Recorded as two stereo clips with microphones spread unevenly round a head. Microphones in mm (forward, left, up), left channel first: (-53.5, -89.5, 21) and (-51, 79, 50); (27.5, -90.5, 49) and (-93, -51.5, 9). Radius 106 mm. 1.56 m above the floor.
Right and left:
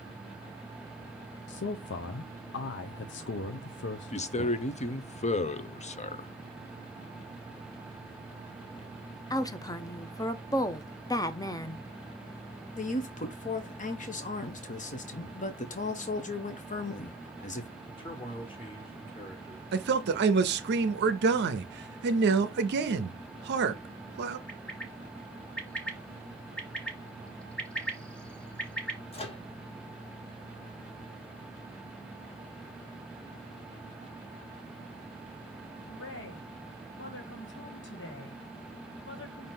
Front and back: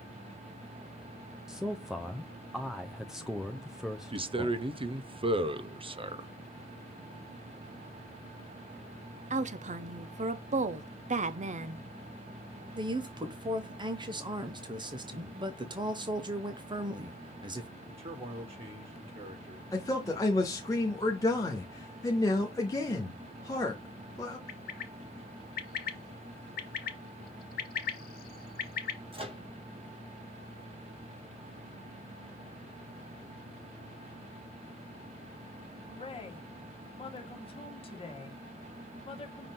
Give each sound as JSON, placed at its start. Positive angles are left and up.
{"t": 1.5, "sound": "a man speaking", "azimuth_deg": -105, "distance_m": 0.5}
{"t": 4.1, "sound": "a man speaking", "azimuth_deg": -145, "distance_m": 0.7}
{"t": 9.3, "sound": "a woman speaking", "azimuth_deg": -165, "distance_m": 0.6}
{"t": 12.8, "sound": "a man speaking", "azimuth_deg": -135, "distance_m": 0.7}
{"t": 17.9, "sound": "a man speaking", "azimuth_deg": -150, "distance_m": 3.5}
{"t": 19.7, "sound": "a man speaking", "azimuth_deg": 60, "distance_m": 0.7}
{"t": 24.5, "sound": "a bird", "azimuth_deg": -10, "distance_m": 0.7}
{"t": 29.1, "sound": "a microwave", "azimuth_deg": -150, "distance_m": 1.7}
{"t": 35.9, "sound": "a woman speaking", "azimuth_deg": -60, "distance_m": 1.6}